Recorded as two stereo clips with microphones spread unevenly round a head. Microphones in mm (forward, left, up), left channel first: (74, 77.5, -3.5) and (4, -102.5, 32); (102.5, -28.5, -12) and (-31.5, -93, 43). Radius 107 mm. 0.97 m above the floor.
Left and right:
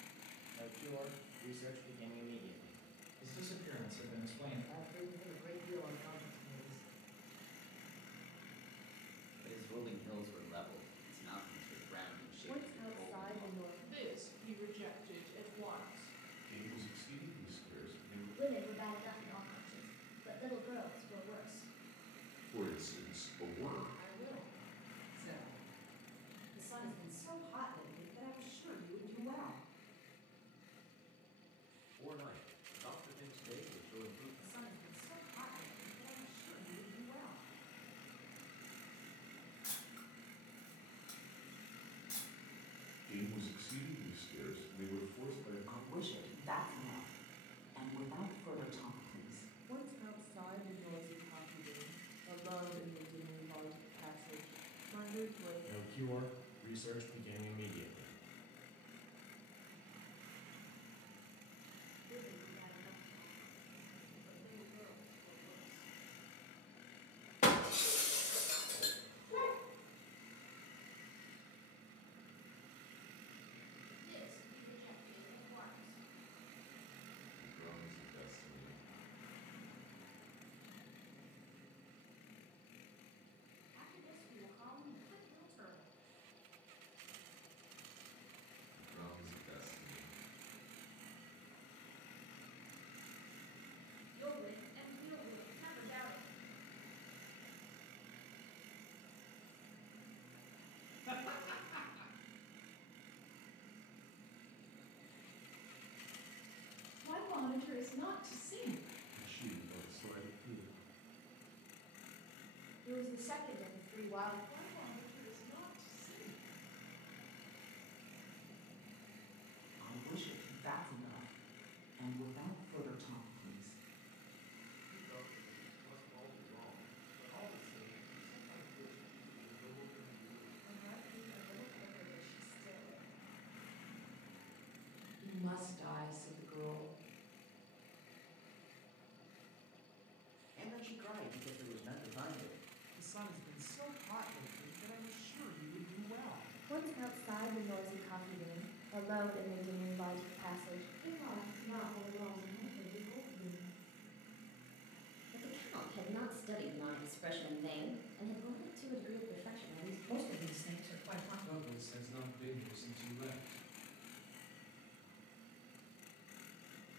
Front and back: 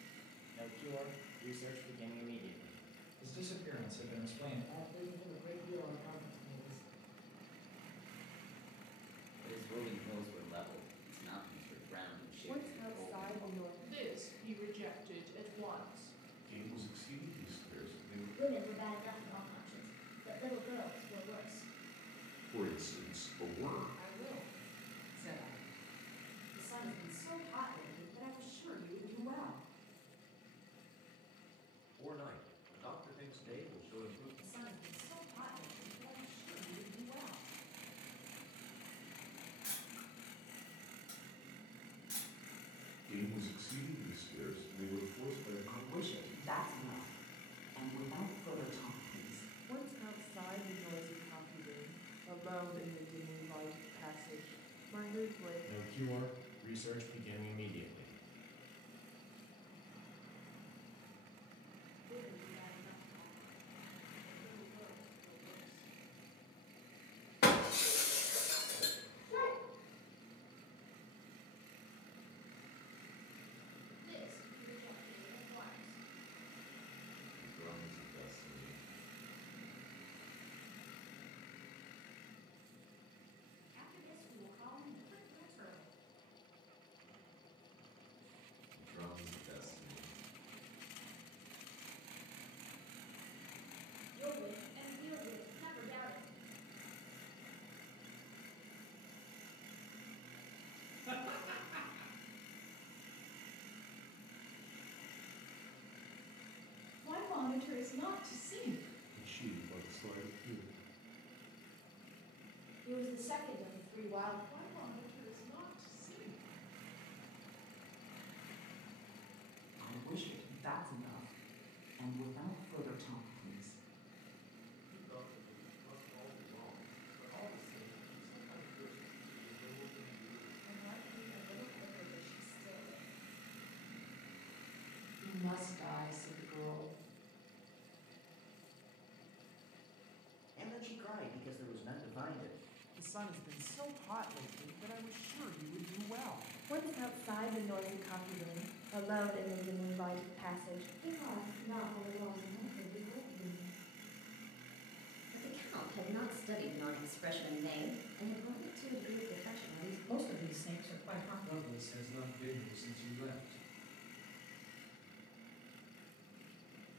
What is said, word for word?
No cure, research beginning immediately. His disappearance had been explained. I've written him a great deal on conference committees. His rolling hills were leveled, his mountains were brown and shaped. Once outside the north. This he rejected at once. Jane was exceedingly scarce. Women were bad enough in all countries, but little girls were worse. For instance, a worm. I will, said I. The sun has been so hot lately that I was sure you would do well. Or night. The doctor thinks day will show improvement. The sun has been so hot lately that I was sure you would do well. Game was exceedingly scarce, and they were forced by a I wish it. That's enough. And without further talk, please. Once outside the noisy coffee room, alone in the dimly lighted passage, my mood was... No cure, research beginning immediately. Is not to sing. Achieved by the slide of Peter. He was the second of the three wild. My monitor is not to sing. I wish it. That's enough. And without further talk, please. You doctors must all be wrong, but all the same, you sometimes wish to be a little than you. And like me a little quicker that she's still there. You must die, said the girl. And then she cried because there was none to find her. The sun has been so hot lately that I was sure you would do well. Once outside the noisy coffee room, alone in the dimly lighted passage, he was not all alone in the old room. But the Count had not studied non-expression in name, and had learned to a degree of perfection. At least most of these things are quite hot. Douglas has not been here since you left.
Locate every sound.
0.5 s a man speaking: 50° right, 1.0 m; by 2.8 s 140° right, 1.2 m
3.2 s a man speaking: 165° right, 1.8 m
4.7 s a man speaking: 20° right, 1.0 m
9.4 s a man speaking: 120° right, 1.3 m
12.5 s a woman speaking: straight ahead, 0.7 m
13.8 s a woman speaking: 140° right, 0.5 m
16.5 s a man speaking: 100° right, 1.9 m
18.4 s a woman speaking: 5° left, 0.8 m
22.5 s a man speaking: 125° right, 1.4 m
24.0 s a woman speaking: 75° right, 1.1 m
26.6 s a woman speaking: 165° right, 1.7 m
32.0 s a man speaking: 40° right, 1.1 m
34.4 s a woman speaking: 140° left, 0.8 m
39.6 s a camera shutter: 150° left, 1.1 m
43.1 s a man speaking: 110° left, 0.8 m
45.7 s a woman speaking: 35° right, 1.5 m
49.7 s a woman speaking: 45° right, 0.5 m
55.7 s a man speaking: 15° left, 0.6 m
62.1 s a woman speaking: 100° right, 1.7 m
67.4 s breaking glass: 15° left, 0.7 m
74.0 s a woman speaking: 145° right, 1.9 m
77.4 s a man speaking: 70° left, 0.8 m
83.7 s a woman speaking: 120° right, 1.5 m
88.7 s a man speaking: 135° right, 1.5 m
94.2 s a woman speaking: 100° right, 0.7 m
101.1 s laughter: 130° left, 0.7 m
107.0 s a woman speaking: 45° left, 1.0 m
109.2 s a man speaking: 100° right, 0.6 m
112.8 s a woman speaking: 140° left, 1.0 m
114.5 s a woman speaking: 45° left, 0.8 m
119.8 s a woman speaking: 140° right, 1.1 m
124.9 s a man speaking: 170° right, 1.7 m
130.6 s a woman speaking: 110° right, 1.5 m
135.2 s a woman speaking: 150° right, 1.7 m
140.6 s a man speaking: 20° right, 0.7 m
143.0 s a woman speaking: 70° right, 0.5 m
146.7 s a woman speaking: 35° right, 0.6 m
151.0 s a woman speaking: 165° right, 1.9 m
155.3 s a woman speaking: 175° right, 0.6 m
160.1 s a man speaking: 55° right, 1.3 m
161.4 s a man speaking: 145° left, 0.9 m